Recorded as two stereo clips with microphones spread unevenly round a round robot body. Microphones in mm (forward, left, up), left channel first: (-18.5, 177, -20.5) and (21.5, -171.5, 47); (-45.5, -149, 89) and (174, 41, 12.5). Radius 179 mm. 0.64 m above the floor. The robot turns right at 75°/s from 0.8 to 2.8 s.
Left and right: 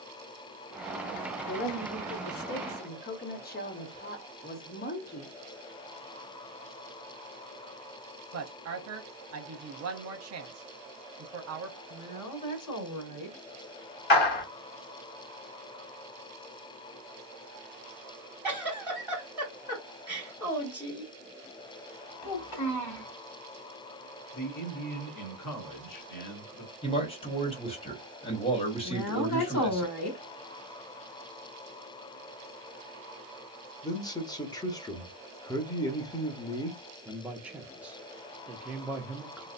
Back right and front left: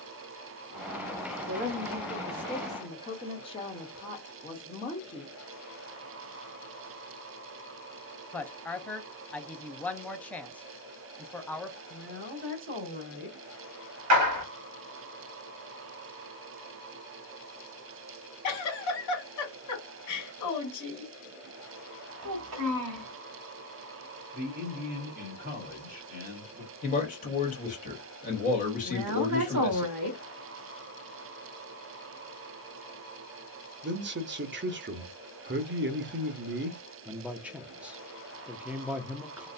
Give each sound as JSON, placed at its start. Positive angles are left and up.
{"t": 1.5, "sound": "a woman speaking", "azimuth_deg": 40, "distance_m": 0.9}
{"t": 8.3, "sound": "a woman speaking", "azimuth_deg": -40, "distance_m": 0.9}
{"t": 11.9, "sound": "a woman speaking", "azimuth_deg": 75, "distance_m": 1.8}
{"t": 14.1, "sound": "a clap", "azimuth_deg": 40, "distance_m": 2.5}
{"t": 18.4, "sound": "a giggle", "azimuth_deg": -175, "distance_m": 1.5}
{"t": 22.2, "sound": "a child speaking", "azimuth_deg": 75, "distance_m": 2.5}
{"t": 24.3, "sound": "a man speaking", "azimuth_deg": 85, "distance_m": 2.0}
{"t": 26.8, "sound": "a man speaking", "azimuth_deg": 150, "distance_m": 1.3}
{"t": 28.8, "sound": "a woman speaking", "azimuth_deg": 60, "distance_m": 2.0}
{"t": 33.8, "sound": "a man speaking", "azimuth_deg": 30, "distance_m": 0.8}
{"t": 37.0, "sound": "a man speaking", "azimuth_deg": 30, "distance_m": 0.6}